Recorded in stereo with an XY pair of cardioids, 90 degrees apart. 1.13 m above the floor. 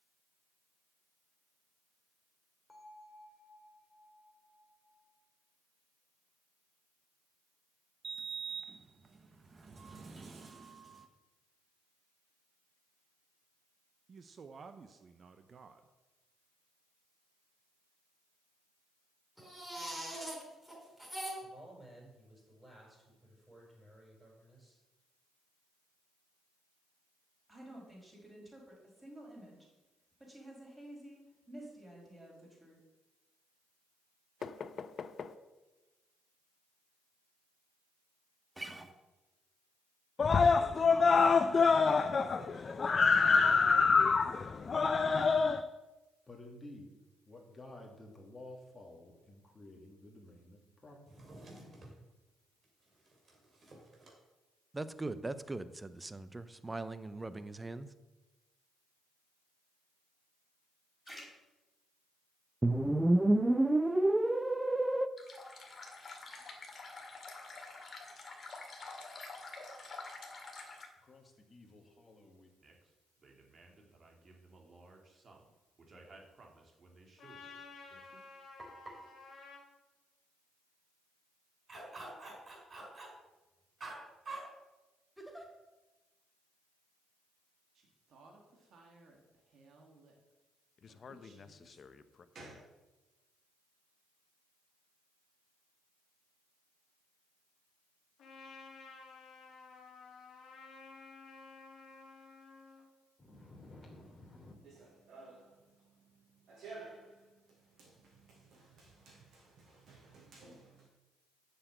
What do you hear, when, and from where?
2.7 s a bell: 20° left, 2 m
8.0 s a sliding door: 40° right, 1.0 m
14.1 s a man speaking: 50° right, 0.6 m
19.4 s a baby crying: 10° right, 5 m
21.4 s a man speaking: 15° right, 6 m
27.5 s a woman speaking: 20° right, 5.5 m
34.4 s knocking: 50° left, 0.6 m
38.6 s a guitar: 15° right, 1.1 m
40.2 s a scream: 40° left, 0.5 m
46.3 s a man speaking: 20° left, 2.5 m
51.1 s a drawer: 45° right, 3 m
54.7 s a man speaking: 20° right, 0.7 m
61.1 s a splash: straight ahead, 4 m
62.6 s a whoosh: 10° right, 0.6 m
65.2 s a running tap: 40° left, 2 m
71.0 s a man speaking: 35° left, 2 m
72.6 s a man speaking: 45° right, 2.5 m
77.2 s a trumpet: 60° left, 2.5 m
78.6 s frying: 25° right, 4 m
81.7 s a dog barking: 40° right, 5 m
85.2 s a giggle: 5° right, 2.5 m
87.8 s a woman speaking: 65° right, 2 m
90.8 s a man speaking: 45° left, 0.9 m
92.3 s a gunshot: 55° right, 3 m
98.2 s a trumpet: 70° left, 2.0 m
103.2 s snoring: 20° left, 3 m
104.6 s running footsteps: 65° right, 4 m